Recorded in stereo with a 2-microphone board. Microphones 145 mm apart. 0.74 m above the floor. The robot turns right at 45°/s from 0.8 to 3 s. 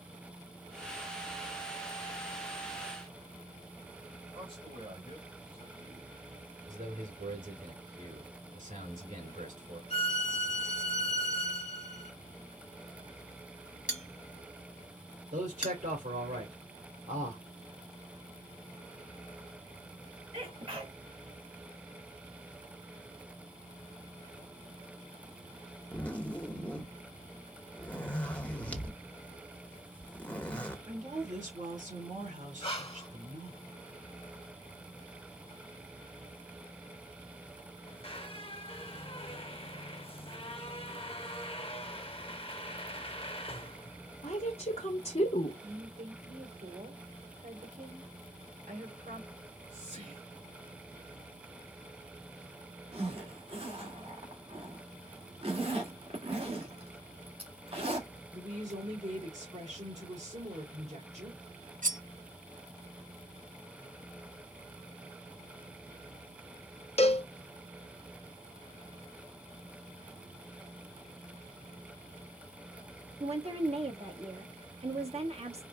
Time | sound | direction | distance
4.3 | a man speaking | 40° right (ahead or behind) | 2.5 m
6.7 | a man speaking | 65° right (ahead or behind) | 3 m
9.9 | a violin | 50° left (ahead or behind) | 0.8 m
13.9 | a bell | 70° left (ahead or behind) | 1.2 m
15.3 | a man speaking | 60° right (ahead or behind) | 2.5 m
20.3 | a sneeze | 40° right (ahead or behind) | 2 m
25.9 | a zipper | 10° left (ahead or behind) | 1.0 m
30.9 | a woman speaking | 65° right (ahead or behind) | 2.5 m
32.6 | breathing | 45° left (ahead or behind) | 1.4 m
37.8 | a squeak | 40° left (ahead or behind) | 0.7 m
44.2 | a woman speaking | 45° left (ahead or behind) | 1.0 m
45.6 | a woman speaking | 65° right (ahead or behind) | 1.8 m
49.3 | whispering | 50° right (ahead or behind) | 2 m
52.9 | a zipper | 45° right (ahead or behind) | 1.6 m
58.3 | a woman speaking | 55° right (ahead or behind) | 2.5 m
61.8 | cutlery clinking | 70° right (ahead or behind) | 0.6 m
67.0 | a cowbell | 45° left (ahead or behind) | 0.7 m
73.2 | a woman speaking | 50° right (ahead or behind) | 1.3 m